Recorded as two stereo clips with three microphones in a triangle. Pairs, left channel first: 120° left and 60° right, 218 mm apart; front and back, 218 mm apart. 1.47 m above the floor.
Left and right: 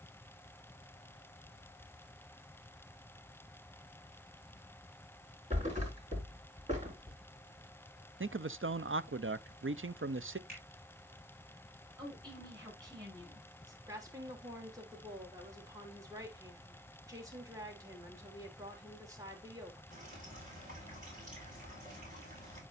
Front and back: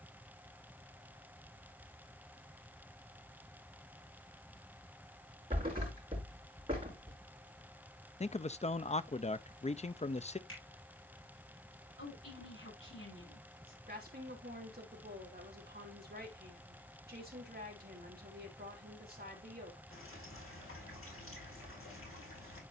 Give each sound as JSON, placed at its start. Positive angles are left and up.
{"t": 5.5, "sound": "a thud", "azimuth_deg": -115, "distance_m": 5.0}
{"t": 8.2, "sound": "a man speaking", "azimuth_deg": -60, "distance_m": 0.6}
{"t": 10.5, "sound": "a finger snap", "azimuth_deg": -10, "distance_m": 6.0}
{"t": 12.0, "sound": "a woman speaking", "azimuth_deg": 15, "distance_m": 7.0}
{"t": 13.9, "sound": "a woman speaking", "azimuth_deg": -135, "distance_m": 3.0}
{"t": 19.9, "sound": "dripping", "azimuth_deg": -5, "distance_m": 8.0}